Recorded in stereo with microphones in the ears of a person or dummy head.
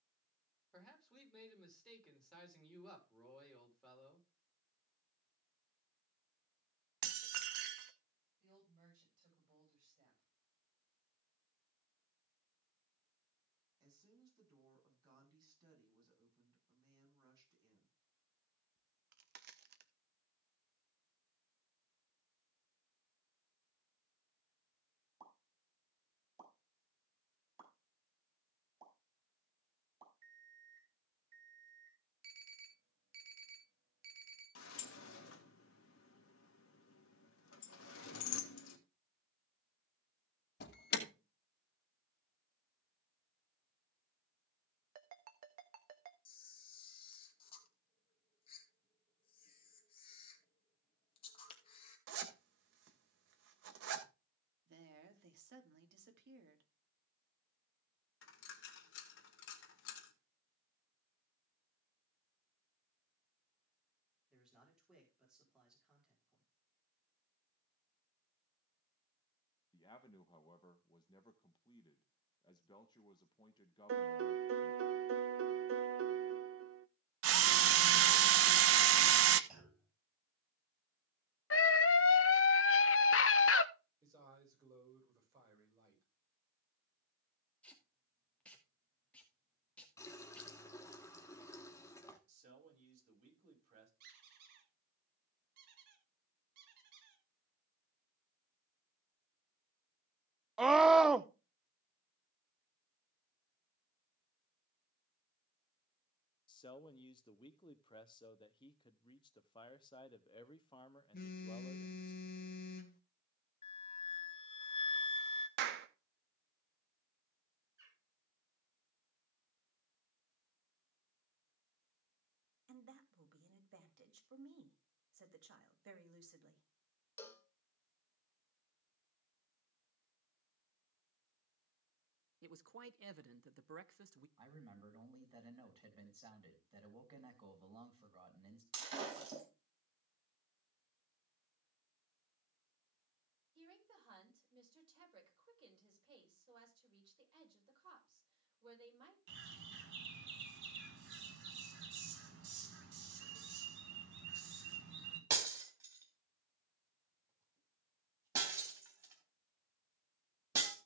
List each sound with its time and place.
0.7 s a man speaking: 5° left (ahead or behind), 4.5 m
7.0 s dishes clattering: 60° right (ahead or behind), 1.0 m
8.4 s a woman speaking: 40° right (ahead or behind), 7 m
13.8 s a woman speaking: 20° right (ahead or behind), 9 m
18.8 s a crack: 60° right (ahead or behind), 0.9 m
25.2 s a pop: 20° right (ahead or behind), 5 m
30.2 s an alarm clock: 45° right (ahead or behind), 4.5 m
32.2 s an alarm: 50° right (ahead or behind), 4 m
34.5 s a sliding door: 70° left (ahead or behind), 2 m
40.6 s an alarm: 65° left (ahead or behind), 2.5 m
45.0 s a ringtone: 55° right (ahead or behind), 1.3 m
46.2 s a camera shutter: 35° left (ahead or behind), 2.5 m
52.1 s a zipper: 70° right (ahead or behind), 2.5 m
54.7 s a woman speaking: 55° right (ahead or behind), 2.5 m
58.2 s a dropped coin: 75° left (ahead or behind), 2.5 m
64.3 s a man speaking: centre (ahead or behind), 4.5 m
69.7 s a man speaking: 30° left (ahead or behind), 1.1 m
73.9 s a piano: 80° right, 0.9 m
77.2 s a drill: 80° right, 1.1 m
79.5 s a clunk: 5° right (ahead or behind), 9 m
81.5 s a scream: 60° left (ahead or behind), 0.8 m
84.0 s a man speaking: 15° right (ahead or behind), 6 m
87.6 s tape being pulled: 10° left (ahead or behind), 2.5 m
90.0 s a running tap: 20° left (ahead or behind), 1.6 m
92.3 s a man speaking: 35° right (ahead or behind), 7 m
94.0 s a squeak: 50° right (ahead or behind), 3 m
100.6 s a scream: 10° right (ahead or behind), 0.8 m
106.5 s a man speaking: 15° left (ahead or behind), 0.9 m
111.1 s a phone buzzing: 40° left (ahead or behind), 1.2 m
113.6 s a flute: 35° left (ahead or behind), 1.1 m
115.6 s a clap: 60° right (ahead or behind), 1.8 m
117.8 s a bird: 15° right (ahead or behind), 5.5 m
122.7 s a woman speaking: 75° right (ahead or behind), 3 m
127.2 s a cowbell: 15° left (ahead or behind), 1.0 m
132.4 s a man speaking: 70° right (ahead or behind), 1.1 m
134.4 s a man speaking: 35° right (ahead or behind), 3.5 m
138.7 s breaking glass: 25° right (ahead or behind), 7 m
143.6 s a woman speaking: 25° right (ahead or behind), 6.5 m
149.3 s a bird: 60° right (ahead or behind), 4.5 m
155.3 s breaking glass: 10° right (ahead or behind), 3 m